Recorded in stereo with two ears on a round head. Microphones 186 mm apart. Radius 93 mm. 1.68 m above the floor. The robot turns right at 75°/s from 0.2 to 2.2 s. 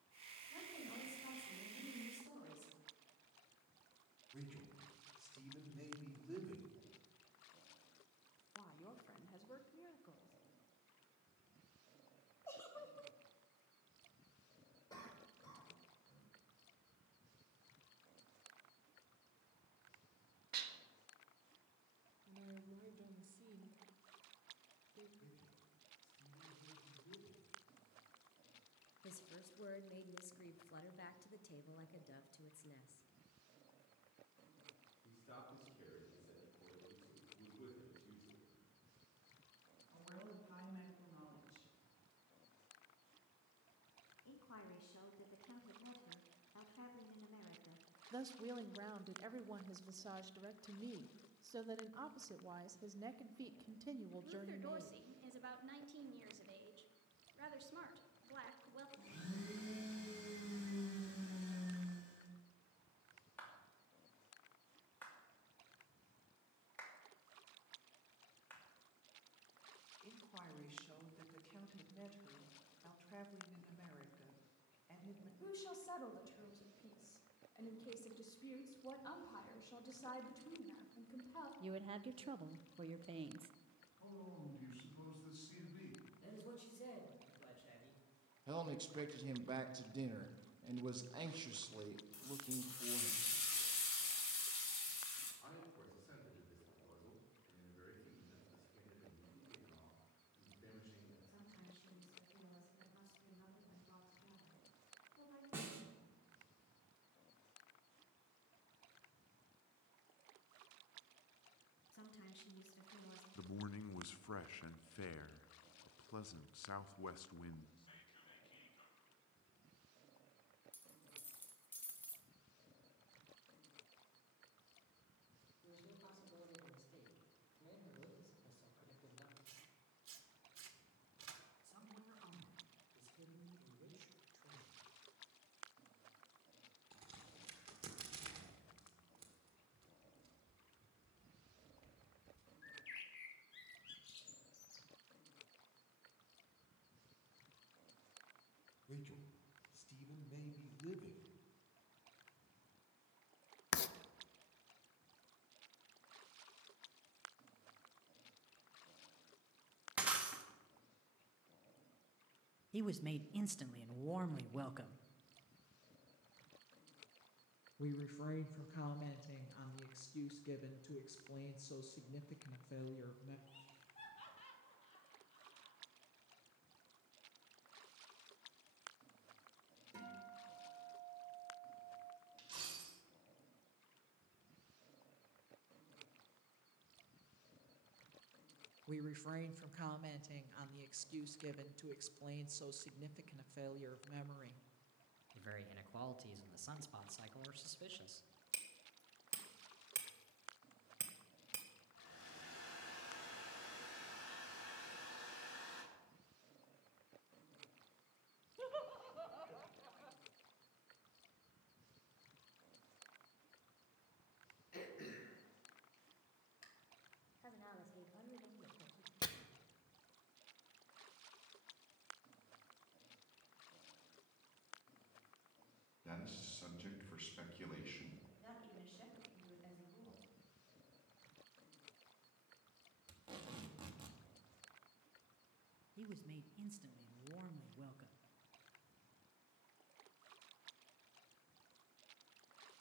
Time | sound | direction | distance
0.5 | a woman speaking | 10° right | 6.5 m
4.3 | a man speaking | centre (ahead or behind) | 4 m
8.6 | a woman speaking | 15° left (ahead or behind) | 1.2 m
12.5 | a giggle | 10° left (ahead or behind) | 1.6 m
14.9 | a cough | 20° left (ahead or behind) | 6 m
20.5 | dishes clattering | 50° right (ahead or behind) | 1.4 m
22.3 | a woman speaking | 45° right (ahead or behind) | 1.1 m
25.2 | a man speaking | 85° left | 4.5 m
29.0 | a woman speaking | 50° left (ahead or behind) | 0.8 m
35.0 | a man speaking | 40° left (ahead or behind) | 4 m
39.9 | a woman speaking | 60° left (ahead or behind) | 7.5 m
44.2 | a woman speaking | 75° left (ahead or behind) | 1.1 m
48.1 | a woman speaking | 15° right (ahead or behind) | 0.7 m
54.2 | a woman speaking | 55° right (ahead or behind) | 1.4 m
59.0 | a blender | 60° left (ahead or behind) | 7.5 m
63.4 | a clap | 10° left (ahead or behind) | 3 m
70.0 | a woman speaking | 5° left (ahead or behind) | 2 m
75.4 | a woman speaking | 20° left (ahead or behind) | 2.5 m
81.6 | a woman speaking | 25° right (ahead or behind) | 0.7 m
84.0 | a man speaking | 85° left | 4.5 m
86.2 | a man speaking | 35° left (ahead or behind) | 3.5 m
88.5 | a man speaking | 20° right (ahead or behind) | 1.2 m
92.1 | a running tap | 70° left (ahead or behind) | 3.5 m
95.4 | a man speaking | 15° left (ahead or behind) | 6 m
101.3 | a woman speaking | 60° left (ahead or behind) | 5 m
105.5 | a snare drum | 10° right (ahead or behind) | 2.5 m
111.9 | a woman speaking | 55° left (ahead or behind) | 1.3 m
113.3 | a man speaking | 75° left (ahead or behind) | 0.6 m
117.8 | whispering | 25° left (ahead or behind) | 1.3 m
120.7 | a dropped coin | 10° left (ahead or behind) | 1.1 m
125.6 | a man speaking | 30° left (ahead or behind) | 3.5 m
129.4 | tearing paper | 70° right (ahead or behind) | 1.9 m
131.6 | a woman speaking | 70° right (ahead or behind) | 2.5 m
136.9 | a crack | 30° right (ahead or behind) | 1.9 m
142.6 | a bird | 55° left (ahead or behind) | 1.1 m
148.9 | a man speaking | 30° left (ahead or behind) | 1.3 m
153.7 | writing | 55° left (ahead or behind) | 0.5 m
160.0 | breaking glass | 5° right (ahead or behind) | 1.6 m
162.7 | a man speaking | centre (ahead or behind) | 0.6 m
167.8 | a woman speaking | 50° left (ahead or behind) | 0.7 m
173.5 | laughter | 30° left (ahead or behind) | 2 m
179.9 | a guitar | 15° right (ahead or behind) | 3 m
182.4 | a dropped coin | 25° right (ahead or behind) | 2.5 m
188.9 | a woman speaking | 40° right (ahead or behind) | 0.6 m
195.3 | a man speaking | 70° right (ahead or behind) | 0.9 m
198.5 | hammering | 15° right (ahead or behind) | 1.3 m
201.9 | a hair dryer | 75° left (ahead or behind) | 4.5 m
208.6 | laughter | 5° right (ahead or behind) | 0.7 m
214.7 | throat clearing | 40° left (ahead or behind) | 1.7 m
217.4 | a woman speaking | 15° left (ahead or behind) | 1.8 m
219.2 | chopping | 20° left (ahead or behind) | 0.7 m
226.0 | a man speaking | 5° left (ahead or behind) | 3 m
228.4 | a woman speaking | 5° left (ahead or behind) | 5.5 m
233.1 | tape being pulled | 20° right (ahead or behind) | 1.4 m
236.0 | a man speaking | 40° right (ahead or behind) | 0.6 m